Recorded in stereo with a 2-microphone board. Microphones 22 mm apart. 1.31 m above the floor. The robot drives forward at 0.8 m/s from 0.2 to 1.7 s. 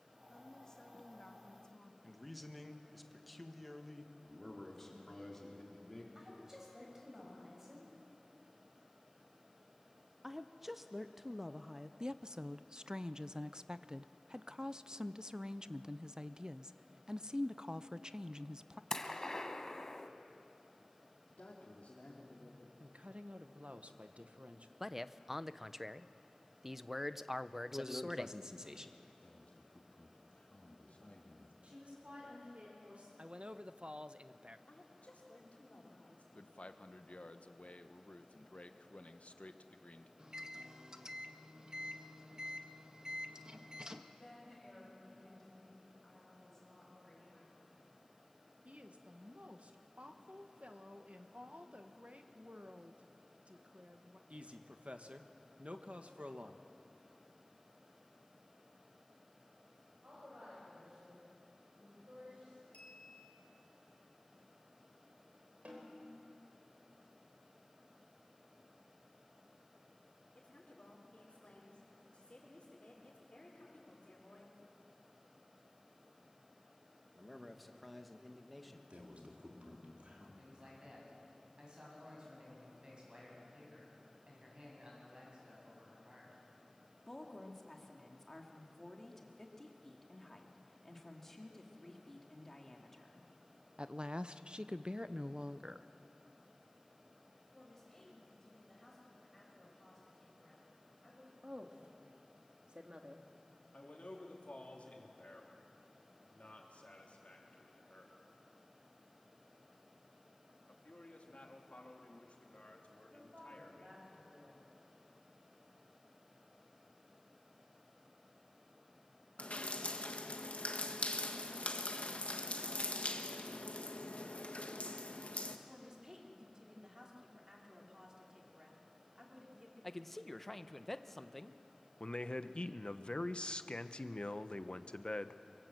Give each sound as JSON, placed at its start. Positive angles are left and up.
{"t": 0.3, "sound": "a woman speaking", "side_deg": 25, "distance_m": 3.0}
{"t": 2.0, "sound": "a man speaking", "side_deg": 0, "distance_m": 1.5}
{"t": 4.2, "sound": "a man speaking", "side_deg": 15, "distance_m": 4.0}
{"t": 6.2, "sound": "a woman speaking", "side_deg": -15, "distance_m": 6.5}
{"t": 10.2, "sound": "a woman speaking", "side_deg": -10, "distance_m": 0.6}
{"t": 12.0, "sound": "a woman speaking", "side_deg": -30, "distance_m": 0.6}
{"t": 18.9, "sound": "a gunshot", "side_deg": 25, "distance_m": 1.3}
{"t": 21.3, "sound": "a man speaking", "side_deg": 85, "distance_m": 2.5}
{"t": 22.8, "sound": "a woman speaking", "side_deg": -75, "distance_m": 1.2}
{"t": 24.8, "sound": "a man speaking", "side_deg": -10, "distance_m": 0.6}
{"t": 27.7, "sound": "a man speaking", "side_deg": -25, "distance_m": 1.3}
{"t": 29.2, "sound": "a man speaking", "side_deg": 75, "distance_m": 3.0}
{"t": 31.6, "sound": "a woman speaking", "side_deg": -70, "distance_m": 4.0}
{"t": 33.2, "sound": "a man speaking", "side_deg": -50, "distance_m": 0.7}
{"t": 34.7, "sound": "a woman speaking", "side_deg": 85, "distance_m": 4.5}
{"t": 36.4, "sound": "a man speaking", "side_deg": 75, "distance_m": 1.2}
{"t": 40.2, "sound": "a microwave", "side_deg": -30, "distance_m": 1.0}
{"t": 44.1, "sound": "a woman speaking", "side_deg": 15, "distance_m": 8.5}
{"t": 48.6, "sound": "a woman speaking", "side_deg": -75, "distance_m": 1.5}
{"t": 54.3, "sound": "a man speaking", "side_deg": -70, "distance_m": 1.4}
{"t": 60.0, "sound": "a woman speaking", "side_deg": -85, "distance_m": 7.5}
{"t": 62.7, "sound": "a clink", "side_deg": 80, "distance_m": 3.0}
{"t": 65.7, "sound": "a snare drum", "side_deg": -80, "distance_m": 4.5}
{"t": 70.3, "sound": "a woman speaking", "side_deg": 55, "distance_m": 4.5}
{"t": 77.2, "sound": "a man speaking", "side_deg": 0, "distance_m": 1.7}
{"t": 78.9, "sound": "a man speaking", "side_deg": -70, "distance_m": 4.0}
{"t": 80.4, "sound": "a man speaking", "side_deg": -40, "distance_m": 7.5}
{"t": 87.1, "sound": "a woman speaking", "side_deg": 10, "distance_m": 2.0}
{"t": 93.8, "sound": "a woman speaking", "side_deg": -45, "distance_m": 0.8}
{"t": 97.5, "sound": "a woman speaking", "side_deg": 10, "distance_m": 6.0}
{"t": 101.4, "sound": "a woman speaking", "side_deg": -50, "distance_m": 1.9}
{"t": 103.7, "sound": "a man speaking", "side_deg": 75, "distance_m": 3.5}
{"t": 110.7, "sound": "a man speaking", "side_deg": 70, "distance_m": 2.5}
{"t": 113.1, "sound": "a woman speaking", "side_deg": -55, "distance_m": 6.0}
{"t": 119.4, "sound": "dripping", "side_deg": 70, "distance_m": 1.4}
{"t": 125.7, "sound": "a woman speaking", "side_deg": -30, "distance_m": 3.0}
{"t": 129.8, "sound": "a man speaking", "side_deg": 10, "distance_m": 0.9}
{"t": 132.0, "sound": "a man speaking", "side_deg": 50, "distance_m": 0.8}